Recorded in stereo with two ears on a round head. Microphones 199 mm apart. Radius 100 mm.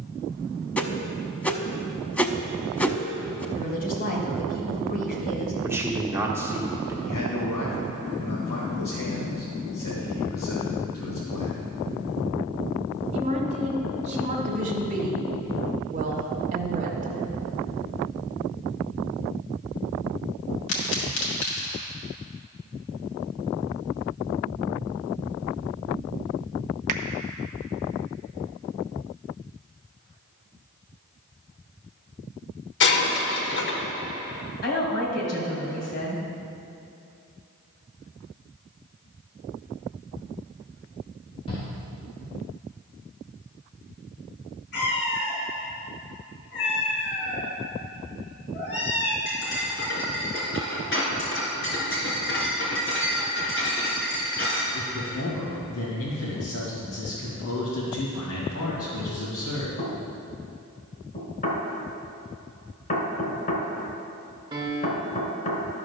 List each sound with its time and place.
0.8 s a whoosh: 5° left (ahead or behind), 0.6 m
3.5 s a woman speaking: 40° left (ahead or behind), 2 m
5.6 s a man speaking: 10° right (ahead or behind), 1.1 m
7.0 s a man speaking: 70° left (ahead or behind), 1.9 m
13.1 s a woman speaking: 30° right (ahead or behind), 1.7 m
14.4 s a woman speaking: 40° right (ahead or behind), 1.7 m
20.7 s a pop: 65° left (ahead or behind), 3 m
26.9 s a finger snap: 35° right (ahead or behind), 0.7 m
32.8 s breaking glass: 55° left (ahead or behind), 1.0 m
34.6 s a woman speaking: 45° left (ahead or behind), 3 m
41.5 s a shout: 30° left (ahead or behind), 2 m
44.7 s a cat meowing: 50° left (ahead or behind), 4 m
49.2 s cutlery clinking: 55° left (ahead or behind), 3.5 m
54.7 s a man speaking: 70° left (ahead or behind), 2.5 m
59.8 s knocking: 40° left (ahead or behind), 2 m
64.5 s a piano: 20° right (ahead or behind), 1.4 m